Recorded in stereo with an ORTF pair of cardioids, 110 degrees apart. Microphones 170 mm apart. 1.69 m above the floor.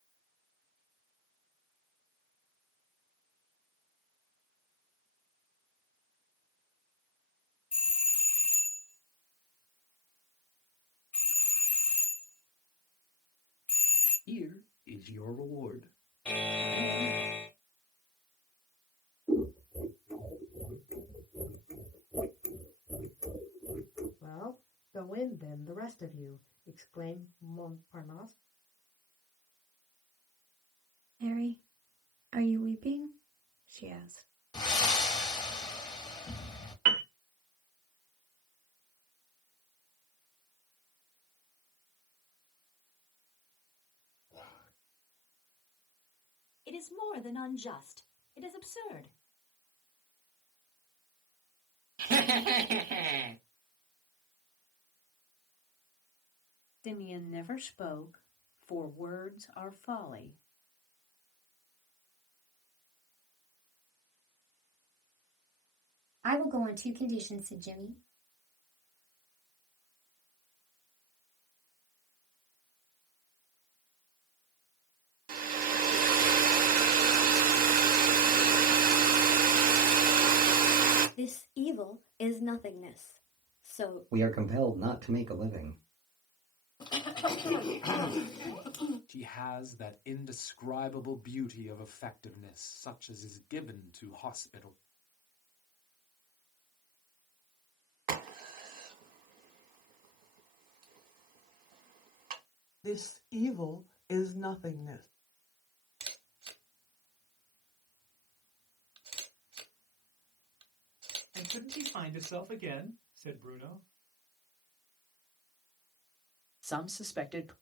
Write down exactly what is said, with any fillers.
Here is your reward. Well, go in then, the rest of you, exclaimed Montparnasse. Harry, are you weeping? She asked. It is more than unjust. It is absurd. Simeon never spoke, for words are folly. I will go on two conditions, said Jimmy. This evil is nothingness, so we are compelled not to make a living. She has that indescribable beauty of effectiveness, such as is given to hospital. This evil is nothingness. And couldn't he find himself again? Said Bruno. Some suspected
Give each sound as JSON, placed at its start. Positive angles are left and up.
{"t": 7.7, "sound": "a doorbell", "azimuth_deg": 10, "distance_m": 0.6}
{"t": 14.3, "sound": "a man speaking", "azimuth_deg": 65, "distance_m": 0.5}
{"t": 16.2, "sound": "a buzzer", "azimuth_deg": 10, "distance_m": 0.6}
{"t": 19.3, "sound": "scissors", "azimuth_deg": -5, "distance_m": 0.5}
{"t": 24.2, "sound": "a woman speaking", "azimuth_deg": 35, "distance_m": 0.7}
{"t": 31.2, "sound": "a woman speaking", "azimuth_deg": -55, "distance_m": 0.6}
{"t": 34.5, "sound": "breathing", "azimuth_deg": 25, "distance_m": 0.7}
{"t": 36.9, "sound": "a piano", "azimuth_deg": -65, "distance_m": 0.6}
{"t": 44.3, "sound": "whispering", "azimuth_deg": 20, "distance_m": 0.7}
{"t": 46.7, "sound": "a woman speaking", "azimuth_deg": 35, "distance_m": 0.6}
{"t": 52.0, "sound": "laughter", "azimuth_deg": -60, "distance_m": 0.7}
{"t": 56.8, "sound": "a woman speaking", "azimuth_deg": 50, "distance_m": 0.5}
{"t": 66.2, "sound": "a woman speaking", "azimuth_deg": -60, "distance_m": 0.7}
{"t": 75.3, "sound": "a hair dryer", "azimuth_deg": -55, "distance_m": 0.5}
{"t": 81.2, "sound": "a woman speaking", "azimuth_deg": 45, "distance_m": 0.6}
{"t": 84.1, "sound": "a man speaking", "azimuth_deg": -60, "distance_m": 0.6}
{"t": 86.8, "sound": "throat clearing", "azimuth_deg": 25, "distance_m": 0.7}
{"t": 89.1, "sound": "a man speaking", "azimuth_deg": 55, "distance_m": 0.5}
{"t": 98.1, "sound": "a crack", "azimuth_deg": -65, "distance_m": 0.8}
{"t": 102.8, "sound": "a woman speaking", "azimuth_deg": 20, "distance_m": 0.7}
{"t": 106.0, "sound": "a camera shutter", "azimuth_deg": -35, "distance_m": 0.6}
{"t": 111.3, "sound": "a man speaking", "azimuth_deg": -65, "distance_m": 0.8}
{"t": 116.6, "sound": "a man speaking", "azimuth_deg": -5, "distance_m": 0.5}